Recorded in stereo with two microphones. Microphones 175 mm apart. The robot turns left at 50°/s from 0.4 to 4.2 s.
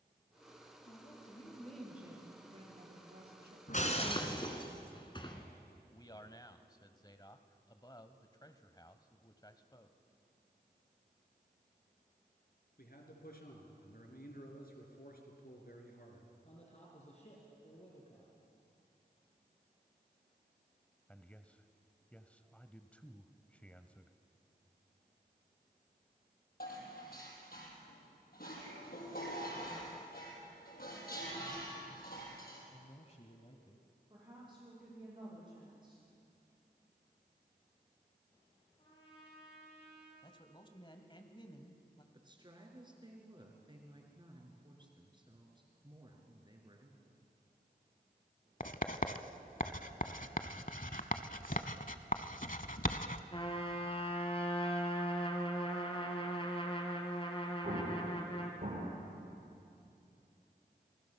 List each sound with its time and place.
0.9 s a woman speaking: 50° left, 6 m; by 3.6 s 90° right, 6 m
3.7 s breaking glass: 50° left (ahead or behind), 2 m; by 5.5 s 30° left (ahead or behind), 2 m
5.9 s a man speaking: 25° left (ahead or behind), 1.1 m
12.8 s a man speaking: 65° left (ahead or behind), 4 m
16.4 s a man speaking: 40° left (ahead or behind), 4 m
21.1 s a man speaking: 10° left (ahead or behind), 1.0 m
26.6 s dishes clattering: 65° left (ahead or behind), 6 m
32.7 s a man speaking: 40° left (ahead or behind), 1.4 m
34.1 s a woman speaking: 25° right (ahead or behind), 9.5 m
38.8 s a trumpet: 35° left (ahead or behind), 7.5 m
40.2 s a man speaking: 30° left (ahead or behind), 1.7 m
42.1 s a woman speaking: 30° right (ahead or behind), 3.5 m
48.6 s writing: 55° left (ahead or behind), 0.9 m
53.3 s a trumpet: 30° left (ahead or behind), 2.5 m
57.6 s an explosion: 55° right (ahead or behind), 8 m